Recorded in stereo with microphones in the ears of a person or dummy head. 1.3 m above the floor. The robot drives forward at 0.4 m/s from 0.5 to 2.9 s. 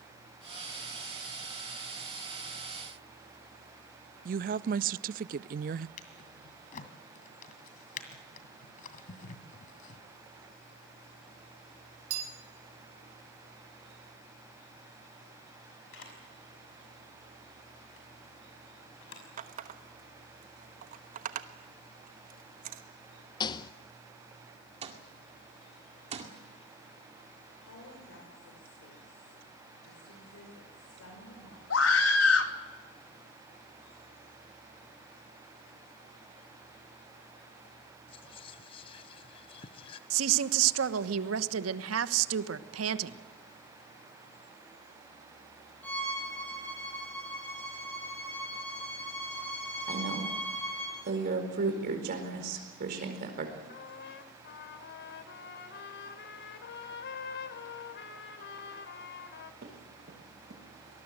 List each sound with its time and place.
4.2 s a woman speaking: 40° right (ahead or behind), 0.5 m
6.0 s a drawer: 45° left (ahead or behind), 2 m
12.1 s a bell: 40° right (ahead or behind), 3 m
15.9 s a camera shutter: 80° left, 6 m
19.4 s a running tap: 45° right (ahead or behind), 1.1 m
23.4 s a rattle: 25° left (ahead or behind), 0.7 m
24.8 s an alarm clock: 30° right (ahead or behind), 2 m
27.6 s a woman speaking: 85° left, 6 m
31.7 s a scream: 80° left, 2.5 m
38.1 s whispering: 30° left (ahead or behind), 0.6 m
40.1 s a woman speaking: 80° right, 1.1 m
45.8 s a violin: 5° left (ahead or behind), 9.5 m
49.9 s a woman speaking: 55° right (ahead or behind), 4.5 m
53.7 s a trumpet: 60° left (ahead or behind), 2 m
59.6 s running footsteps: 50° right (ahead or behind), 7.5 m; by 61.0 s 60° right (ahead or behind), 8 m